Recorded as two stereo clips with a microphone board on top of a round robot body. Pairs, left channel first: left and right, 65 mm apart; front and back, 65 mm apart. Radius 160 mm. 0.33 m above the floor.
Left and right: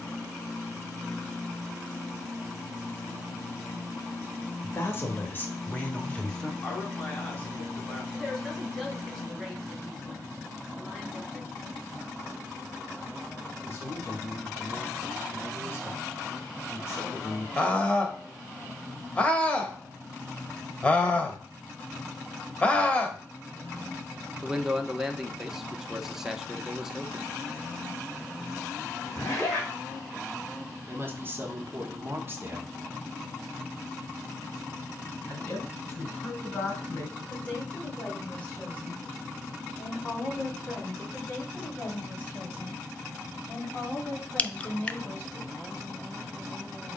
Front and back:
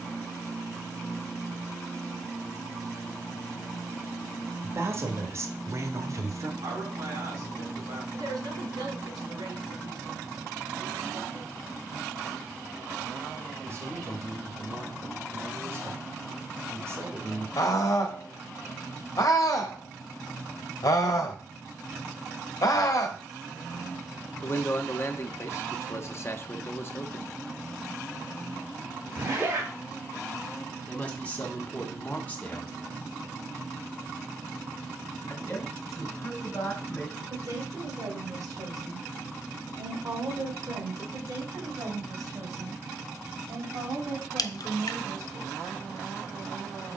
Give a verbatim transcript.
Basilisk ran off in front. I rubbed my eyes. There was nothing jellyfish in the rain. So we don't need the more. Ah! Ah! Ah! Ah! The window on the landing place, which was a saturated, was open. There must be some important marks there. Yep, we heard about me. The Daisy was holding this chosen. And all their friends at the Daisy was holding this chosen. And all their friends and neighbors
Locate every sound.
4.6 s a woman speaking: 135° left, 2.0 m; by 6.5 s 170° left, 1.5 m
6.6 s a man speaking: 150° left, 4 m
8.1 s a woman speaking: 170° left, 4 m
13.6 s a man speaking: 135° left, 1.8 m
17.6 s a scream: 20° left, 1.9 m
24.4 s a man speaking: 10° right, 1.1 m
29.1 s a zipper: 130° left, 3.5 m
30.9 s a woman speaking: 60° right, 1.5 m
35.3 s a woman speaking: 40° left, 3 m
37.3 s a woman speaking: 155° left, 3 m
41.1 s a woman speaking: 150° left, 3.5 m
44.4 s a crack: 20° left, 0.6 m